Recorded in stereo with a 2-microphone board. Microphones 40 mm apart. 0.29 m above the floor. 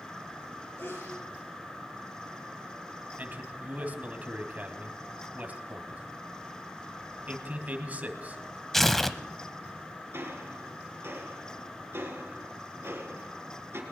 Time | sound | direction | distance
0.8 | a sneeze | 80° left | 6 m
3.2 | a man speaking | 40° right (ahead or behind) | 1.7 m
8.7 | tearing paper | 5° left (ahead or behind) | 0.7 m
10.1 | ticking | 70° right (ahead or behind) | 2.5 m